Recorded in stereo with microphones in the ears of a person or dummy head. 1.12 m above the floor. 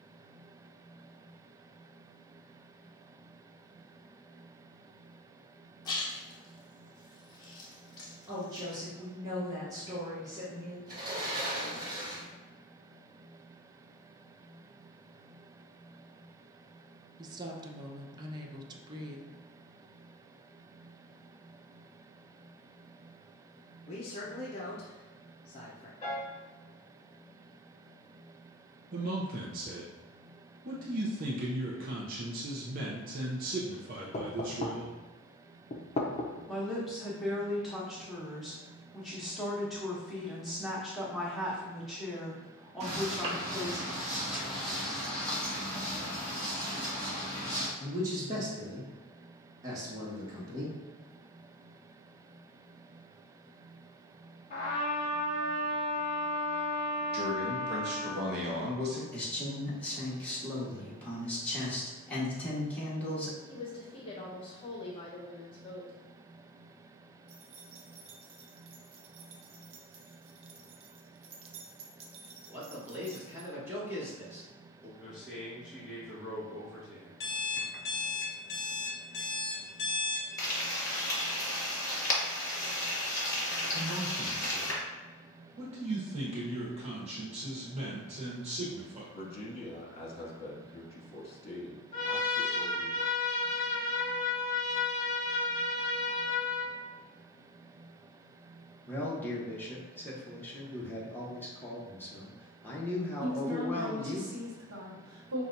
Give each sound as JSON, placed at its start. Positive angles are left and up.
{"t": 5.8, "sound": "a splash", "side_deg": 30, "distance_m": 0.8}
{"t": 8.3, "sound": "a woman speaking", "side_deg": -20, "distance_m": 1.2}
{"t": 10.9, "sound": "a sliding door", "side_deg": -25, "distance_m": 1.5}
{"t": 17.2, "sound": "a woman speaking", "side_deg": -25, "distance_m": 0.6}
{"t": 23.9, "sound": "a man speaking", "side_deg": 30, "distance_m": 0.6}
{"t": 26.0, "sound": "a piano", "side_deg": 35, "distance_m": 1.9}
{"t": 28.9, "sound": "a man speaking", "side_deg": -45, "distance_m": 0.6}
{"t": 34.1, "sound": "knocking", "side_deg": 30, "distance_m": 0.5}
{"t": 36.5, "sound": "a woman speaking", "side_deg": -5, "distance_m": 0.9}
{"t": 42.8, "sound": "footsteps", "side_deg": -35, "distance_m": 1.3}
{"t": 47.8, "sound": "a man speaking", "side_deg": -20, "distance_m": 1.2}
{"t": 54.5, "sound": "a trumpet", "side_deg": 40, "distance_m": 1.6}
{"t": 57.1, "sound": "a man speaking", "side_deg": -50, "distance_m": 1.1}
{"t": 59.1, "sound": "a man speaking", "side_deg": 10, "distance_m": 1.5}
{"t": 63.5, "sound": "a woman speaking", "side_deg": 25, "distance_m": 0.7}
{"t": 67.3, "sound": "keys jangling", "side_deg": -35, "distance_m": 0.5}
{"t": 72.5, "sound": "a man speaking", "side_deg": -10, "distance_m": 1.8}
{"t": 75.0, "sound": "a man speaking", "side_deg": 0, "distance_m": 1.3}
{"t": 77.2, "sound": "an alarm clock", "side_deg": 65, "distance_m": 0.9}
{"t": 80.4, "sound": "frying", "side_deg": 20, "distance_m": 1.7}
{"t": 83.7, "sound": "a man speaking", "side_deg": -30, "distance_m": 1.1}
{"t": 89.1, "sound": "a man speaking", "side_deg": 35, "distance_m": 1.8}
{"t": 91.9, "sound": "a trumpet", "side_deg": 35, "distance_m": 1.7}
{"t": 98.9, "sound": "a man speaking", "side_deg": 10, "distance_m": 1.0}
{"t": 103.2, "sound": "a woman speaking", "side_deg": -70, "distance_m": 1.4}